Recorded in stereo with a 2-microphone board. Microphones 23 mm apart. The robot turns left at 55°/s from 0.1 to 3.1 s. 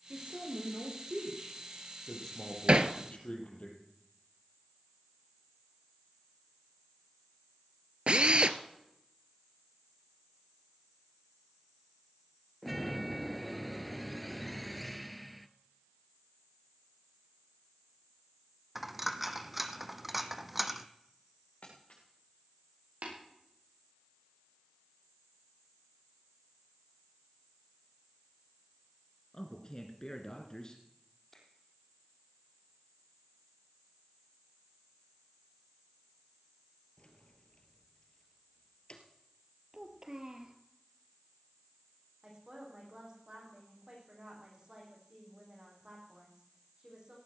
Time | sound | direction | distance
0.1 | a man speaking | 80° right | 4 m
2.7 | hammering | 55° right (ahead or behind) | 0.9 m
8.1 | a drill | 60° right (ahead or behind) | 0.8 m
12.6 | a chime | centre (ahead or behind) | 0.5 m
18.8 | a dropped coin | 10° right (ahead or behind) | 0.9 m
21.6 | crumpling | 80° left | 4.5 m
23.0 | tapping | 80° right | 6 m
29.3 | a man speaking | 35° left (ahead or behind) | 1.5 m
31.3 | a finger snap | 15° left (ahead or behind) | 4 m
37.0 | keys jangling | 50° left (ahead or behind) | 2 m
39.7 | a child speaking | 30° right (ahead or behind) | 1.7 m
42.2 | a woman speaking | 40° right (ahead or behind) | 6.5 m